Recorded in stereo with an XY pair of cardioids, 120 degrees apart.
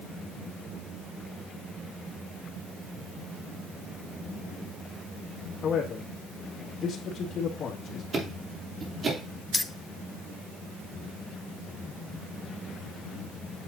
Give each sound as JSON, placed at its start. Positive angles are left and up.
{"t": 5.6, "sound": "a man speaking", "azimuth_deg": 45, "distance_m": 1.9}
{"t": 8.1, "sound": "ticking", "azimuth_deg": -40, "distance_m": 3.0}
{"t": 9.5, "sound": "keys jangling", "azimuth_deg": 15, "distance_m": 0.8}